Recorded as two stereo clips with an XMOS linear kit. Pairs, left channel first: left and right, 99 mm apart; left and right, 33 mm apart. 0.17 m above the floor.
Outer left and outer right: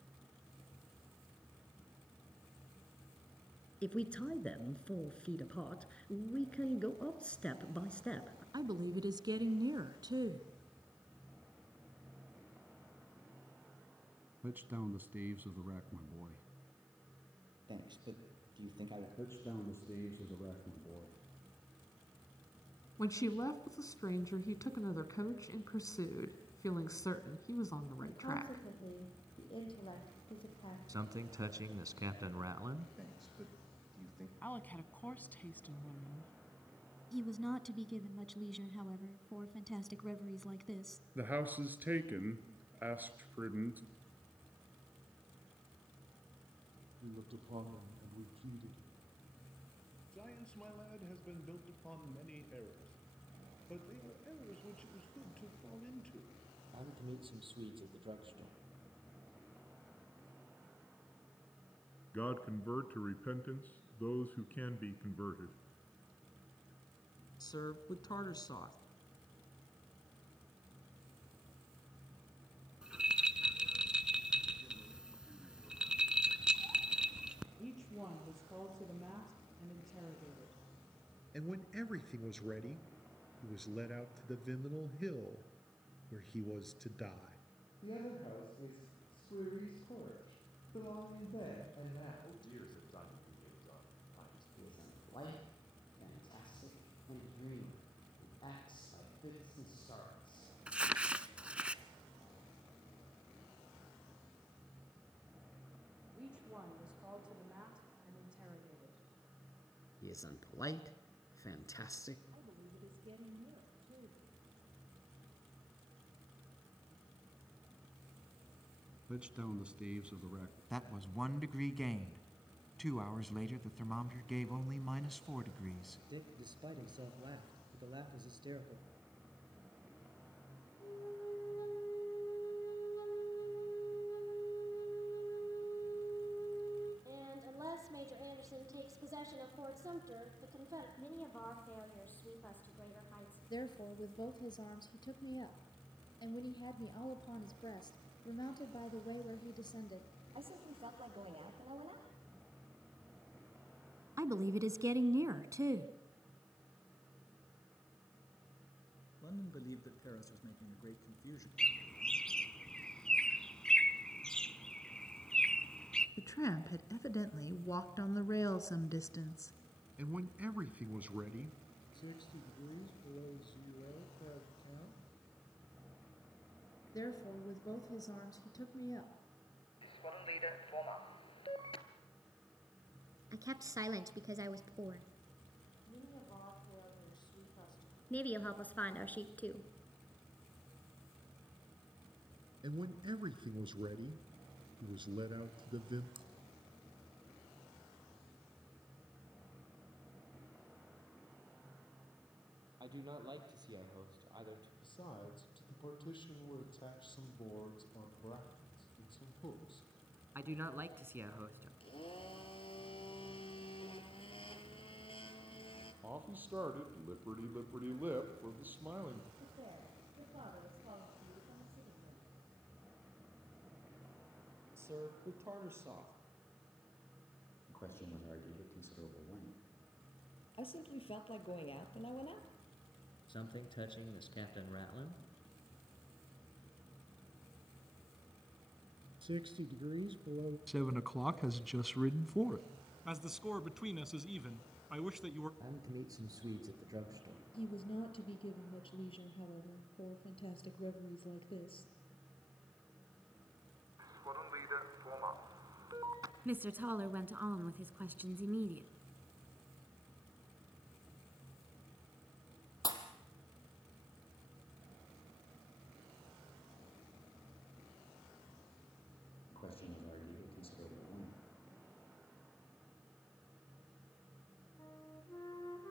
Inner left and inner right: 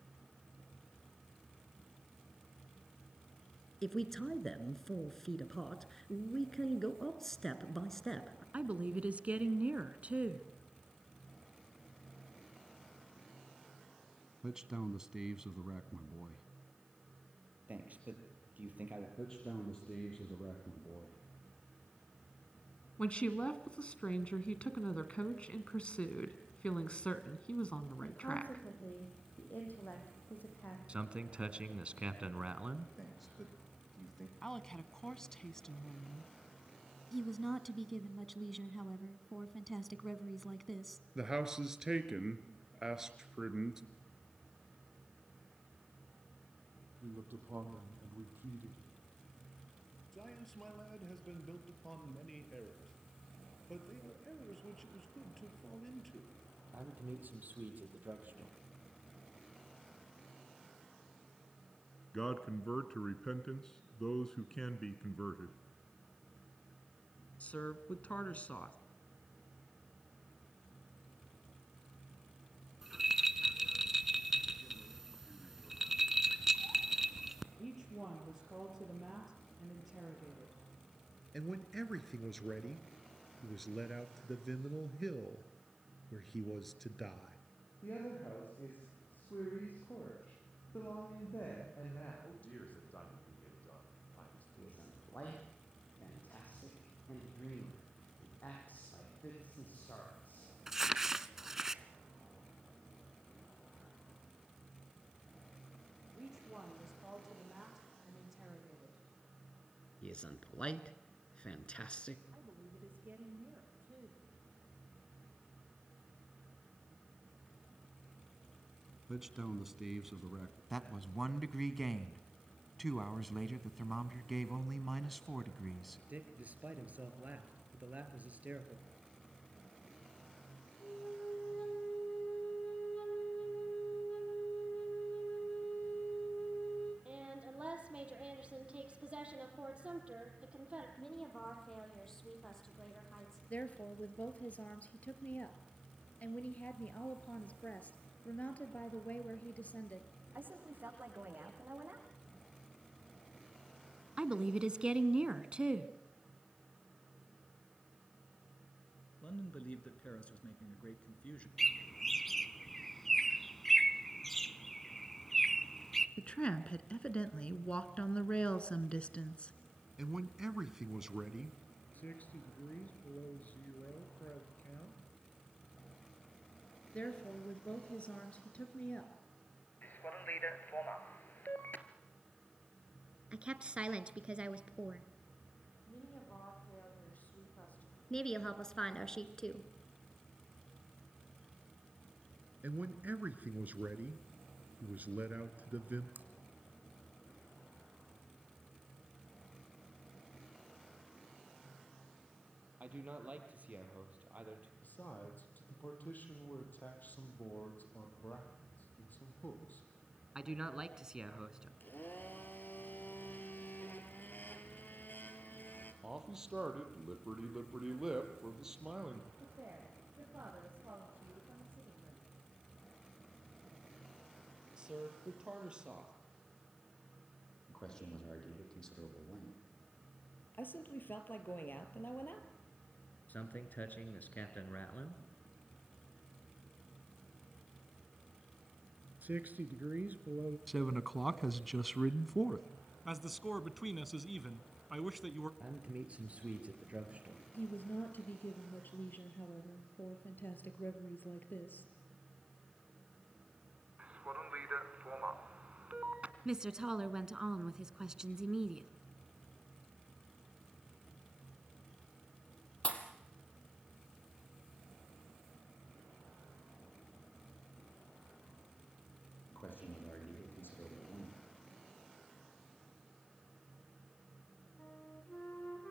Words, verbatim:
If we tie them four feet apart, we can go up step by step. I believe it is getting nearer, too. Hitch down the staves of the wreck, my boy. Thanks, but do you think I... Hitch down the staves of the wreck, my boy. When she left with the stranger, he took another coach and pursued, feeling certain he was on the right track. Consequently, the intellect is attached. Something touching this Captain Ratlin? Thanks, but do you think... Alec had a coarse taste in women. He was not to be given much leisure, however, for fantastic reveries like this. The house is taken, asked Frident. We looked upon them and we heeded. Science, my lad, has been built upon many errors, but they are errors which it was good to fall into. I would meet some Swedes at the drugstore. God convert to repentance those who can be converted. Serve with tartar sauce. Each one was called to the mat and interrogated. And when everything was ready, he was led out to the Viminal Hill, where he was to die. The other house is Sweary's Court, belonging there and now. Years of time to get done. He is light, fantastic, and dreamy. He acts like fits and starts. Each one was called to the mat and interrogated. He is unpolite, fantastic. I believe it is getting near, too. Hitch down the staves of the wreck. That was one degree gained. Two hours later, the thermometer gave only minus four degrees. Dick, despite himself, laughed, but the laugh was hysterical. And unless Major Anderson takes possession of Fort Sumter, the Confederate, many of our failures sweep us to greater heights. Therefore, with both his arms, he took me up, and when he had me all upon his breast, remounted by the way where he descended, I simply felt like going out, and I went out. I believe it is getting nearer, too. London believed that Paris was making a great confusion. The tramp had evidently walked on the rail some distance. And when everything was ready, sixty degrees below zero, press count. Therefore, with both his arms, he took me up. Squadron leader, form up. I kept silent because I was poor. Maybe you'll help us find our sheep, too. And when everything was ready, he was led out to the Vim. I do not like to see our host either. Besides, the partition would attach some boards or brackets and some hooks. I do not like to see our host. Off he started, lipperty-lipperty-lip, for the smiling. Your father was calling to you from the sitting room. Serve with tartar sauce. The question was argued at considerable length. I simply felt like going out, and I went out. Something touching Miss Captain Ratlin? Sixty degrees below. Seven o'clock has just ridden forth. As the score between us is even, I wish that you were... I'm to meet some Swedes at the drugstore. He was not to be given much leisure, however, for fantastic reveries like this. Squadron leader, form up. Mister Toller went on with his questions immediately. Question is, are you considered one?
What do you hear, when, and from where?
3.8 s a man speaking: 10° left (ahead or behind), 2.5 m
8.5 s a woman speaking: 45° right (ahead or behind), 1.6 m
14.4 s a man speaking: 20° right (ahead or behind), 1.0 m
17.7 s a man speaking: 50° right (ahead or behind), 4.5 m
19.2 s a man speaking: 25° left (ahead or behind), 4.5 m
23.0 s a woman speaking: 35° left (ahead or behind), 1.9 m
28.0 s a woman speaking: 60° left (ahead or behind), 7 m
30.9 s a man speaking: 35° right (ahead or behind), 1.9 m
33.0 s a man speaking: centre (ahead or behind), 7.5 m
34.4 s a woman speaking: 15° left (ahead or behind), 1.2 m
37.1 s a woman speaking: 5° left (ahead or behind), 1.4 m
41.1 s a man speaking: 20° right (ahead or behind), 2.5 m
47.0 s a man speaking: 75° right (ahead or behind), 6.5 m
50.1 s a man speaking: 10° left (ahead or behind), 3.5 m
56.7 s a man speaking: 60° right (ahead or behind), 6 m
62.1 s a man speaking: 15° left (ahead or behind), 1.5 m
67.4 s a woman speaking: 45° left (ahead or behind), 1.6 m
72.8 s a rattle: 10° right (ahead or behind), 1.2 m
77.6 s a woman speaking: centre (ahead or behind), 4 m
81.3 s a man speaking: 5° left (ahead or behind), 2.5 m
87.8 s a woman speaking: 60° left (ahead or behind), 8 m
92.2 s a man speaking: 50° left (ahead or behind), 8.5 m
94.6 s a man speaking: 55° left (ahead or behind), 6.5 m
100.7 s crumpling: 10° right (ahead or behind), 0.9 m
106.2 s a woman speaking: 10° right (ahead or behind), 9 m
110.0 s a man speaking: 35° left (ahead or behind), 1.8 m
112.3 s a woman speaking: 60° right (ahead or behind), 9 m
119.1 s a man speaking: 10° right (ahead or behind), 1.8 m
120.7 s a man speaking: centre (ahead or behind), 1.4 m
126.1 s a man speaking: 50° right (ahead or behind), 3 m
130.8 s a flute: 40° left (ahead or behind), 4 m
137.1 s a woman speaking: 35° right (ahead or behind), 5.5 m
141.0 s a woman speaking: 15° left (ahead or behind), 6 m
143.5 s a woman speaking: 45° left (ahead or behind), 2.5 m
150.3 s a woman speaking: 65° right (ahead or behind), 8.5 m
154.2 s a woman speaking: 30° right (ahead or behind), 1.3 m
159.2 s a man speaking: 35° left (ahead or behind), 2.5 m
161.6 s a bird: 10° left (ahead or behind), 0.7 m
166.2 s a woman speaking: 35° left (ahead or behind), 1.6 m
170.0 s a man speaking: 15° right (ahead or behind), 1.4 m
171.9 s a man speaking: 50° left (ahead or behind), 3.5 m
176.9 s a woman speaking: 40° left (ahead or behind), 3 m
179.8 s a man speaking: 65° left (ahead or behind), 2.5 m
183.3 s a woman speaking: 35° right (ahead or behind), 1.9 m
185.9 s a woman speaking: 50° left (ahead or behind), 7.5 m
188.1 s a woman speaking: 15° left (ahead or behind), 2 m
192.6 s a man speaking: 55° right (ahead or behind), 2 m
196.2 s chewing: 60° right (ahead or behind), 1.5 m
202.8 s a man speaking: 45° right (ahead or behind), 4.5 m
204.8 s a man speaking: 55° left (ahead or behind), 5.5 m
210.3 s a man speaking: 25° right (ahead or behind), 2 m
211.8 s a blender: 65° left (ahead or behind), 2 m
216.0 s a man speaking: 20° right (ahead or behind), 4 m
219.4 s a woman speaking: 70° right (ahead or behind), 5.5 m
224.8 s a woman speaking: 25° right (ahead or behind), 4.5 m
227.7 s a man speaking: 25° left (ahead or behind), 8 m
230.5 s a woman speaking: 70° left (ahead or behind), 3.5 m
233.3 s a man speaking: 55° left (ahead or behind), 2.5 m
239.2 s a man speaking: 60° right (ahead or behind), 2.0 m
240.7 s a man speaking: centre (ahead or behind), 1.1 m
243.1 s a man speaking: 5° right (ahead or behind), 1.2 m
245.6 s a man speaking: 40° right (ahead or behind), 3.5 m
247.5 s a woman speaking: 65° left (ahead or behind), 3.5 m
254.0 s a man speaking: 40° right (ahead or behind), 1.7 m
256.4 s a woman speaking: 20° right (ahead or behind), 1.5 m
262.8 s a pop: 40° left (ahead or behind), 3 m
269.5 s a man speaking: 70° left (ahead or behind), 9 m
274.8 s a flute: 35° left (ahead or behind), 4.5 m